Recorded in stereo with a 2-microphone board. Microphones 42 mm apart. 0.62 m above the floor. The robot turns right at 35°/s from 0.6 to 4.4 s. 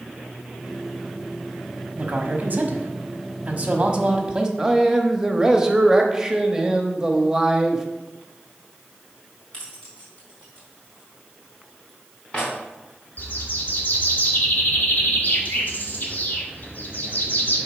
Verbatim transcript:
The garter consented, and Sir Launcelot placed... I am the resurrection and the life.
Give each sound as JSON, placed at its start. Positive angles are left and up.
{"t": 2.0, "sound": "a man speaking", "azimuth_deg": -105, "distance_m": 1.3}
{"t": 4.6, "sound": "a man speaking", "side_deg": -15, "distance_m": 0.9}
{"t": 9.5, "sound": "keys jangling", "side_deg": 20, "distance_m": 4.0}
{"t": 13.2, "sound": "a bird", "side_deg": 45, "distance_m": 1.3}